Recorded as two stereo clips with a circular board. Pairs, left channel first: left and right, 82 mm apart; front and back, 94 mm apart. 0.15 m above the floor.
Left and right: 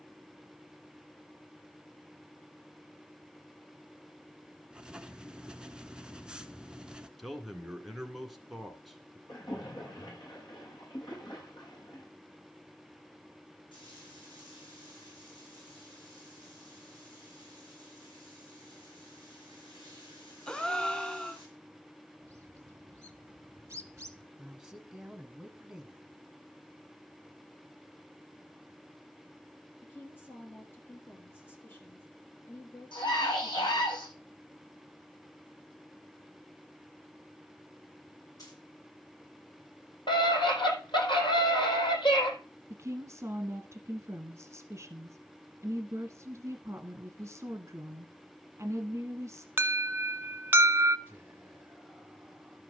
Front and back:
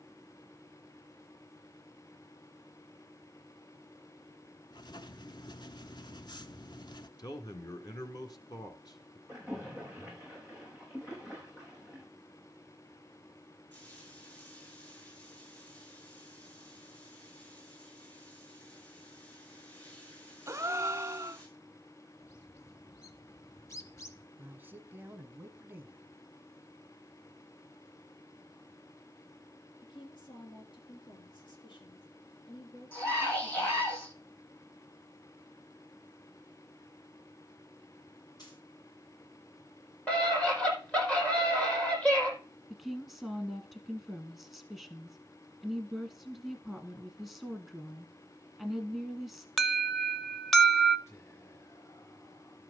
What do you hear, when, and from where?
4.7 s writing: 15° right, 0.7 m
7.2 s a man speaking: 5° right, 1.5 m
9.3 s a splash: 55° left, 5 m
13.7 s frying: 75° left, 7 m
20.5 s a gasp: 165° left, 0.7 m
22.2 s a bird: 50° right, 1.1 m
24.4 s a man speaking: 160° right, 1.1 m
29.8 s a woman speaking: 30° left, 3.5 m
32.9 s a scream: 70° left, 8 m
38.4 s a dropped coin: 45° left, 6 m
40.1 s a scream: 75° left, 4.5 m
42.7 s a woman speaking: 85° right, 1.2 m
49.6 s an alarm: 80° right, 0.8 m
51.1 s whispering: 45° right, 1.6 m